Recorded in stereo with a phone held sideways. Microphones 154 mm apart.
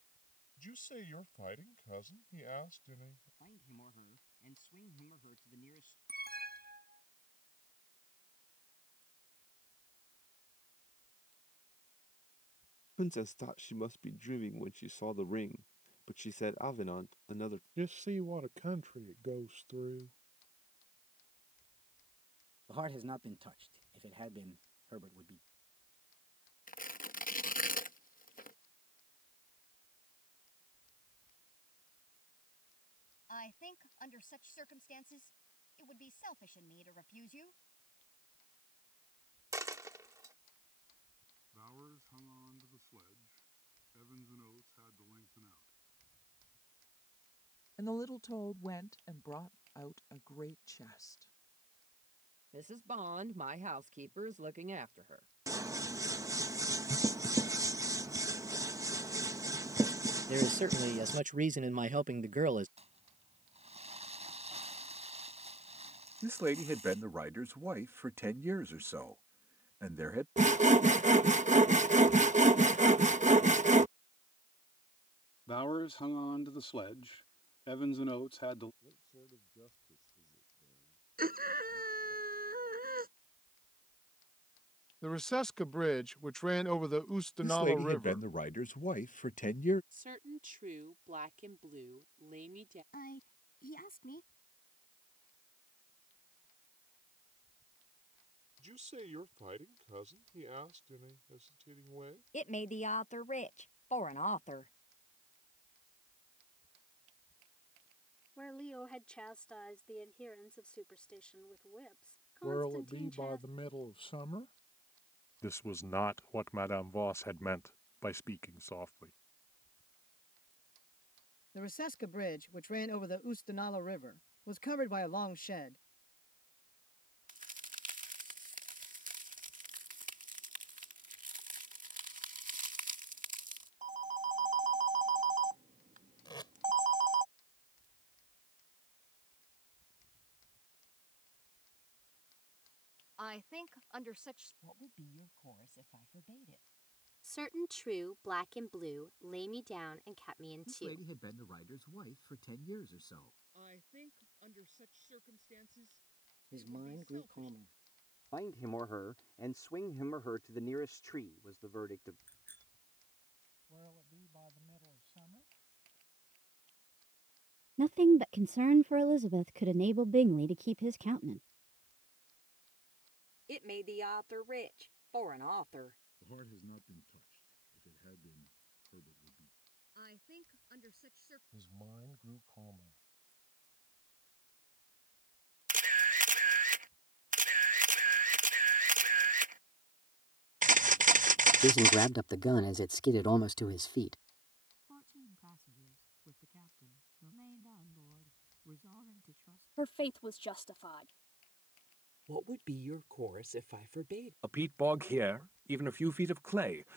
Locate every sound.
0.6 s a man speaking: 60° left (ahead or behind)
3.4 s a man speaking: 60° left (ahead or behind)
6.1 s an alarm: 85° right
13.0 s a man speaking: 50° left (ahead or behind)
17.8 s a man speaking: 50° right (ahead or behind)
22.7 s a man speaking: 35° right (ahead or behind)
26.7 s tearing paper: 65° left (ahead or behind)
33.3 s a woman speaking: 60° left (ahead or behind)
39.5 s a dropped coin: 20° right (ahead or behind)
41.5 s a man speaking: 20° right (ahead or behind)
47.8 s a woman speaking: 20° left (ahead or behind)
52.5 s a woman speaking: 55° right (ahead or behind)
55.5 s scissors: 20° right (ahead or behind)
60.3 s a man speaking: 55° right (ahead or behind)
62.8 s crumpling: 45° right (ahead or behind)
66.2 s a man speaking: 15° right (ahead or behind)
70.4 s sawing: 50° right (ahead or behind)
75.5 s a man speaking: 35° left (ahead or behind)
78.8 s a man speaking: 25° left (ahead or behind)
81.2 s a scream: 75° right (ahead or behind)
85.0 s a man speaking: 5° left (ahead or behind)
87.4 s a man speaking: 55° left (ahead or behind)
89.9 s a woman speaking: 60° right (ahead or behind)
92.9 s a woman speaking: 70° left (ahead or behind)
98.6 s a man speaking: 50° right (ahead or behind)
102.3 s a woman speaking: 50° left (ahead or behind)
108.4 s a woman speaking: 5° left (ahead or behind)
112.4 s a man speaking: 35° left (ahead or behind)
115.4 s a man speaking: 15° left (ahead or behind)
121.5 s a man speaking: 65° left (ahead or behind)
127.3 s a crack: 60° right (ahead or behind)
133.8 s a phone ringing: 55° right (ahead or behind)
136.2 s tape being pulled: 30° left (ahead or behind)
143.2 s a woman speaking: 5° right (ahead or behind)
144.6 s a woman speaking: 55° left (ahead or behind)
147.2 s a woman speaking: 5° left (ahead or behind)
150.7 s a man speaking: 25° left (ahead or behind)
153.5 s a woman speaking: 50° right (ahead or behind)
156.5 s a man speaking: 70° right (ahead or behind)
158.3 s a man speaking: 25° left (ahead or behind)
162.3 s a bicycle bell: 15° left (ahead or behind)
163.7 s a man speaking: 35° right (ahead or behind)
167.8 s a woman speaking: 50° right (ahead or behind)
173.5 s a woman speaking: 75° right (ahead or behind)
176.2 s a man speaking: 65° left (ahead or behind)
179.9 s a woman speaking: 85° right
181.5 s a man speaking: 30° right (ahead or behind)
185.7 s a camera shutter: 60° right (ahead or behind)
191.6 s a man speaking: 30° left (ahead or behind)
194.9 s a woman speaking: 15° right (ahead or behind)
199.8 s a woman speaking: 35° left (ahead or behind)
202.3 s a woman speaking: 70° right (ahead or behind)
204.4 s a man speaking: 15° right (ahead or behind)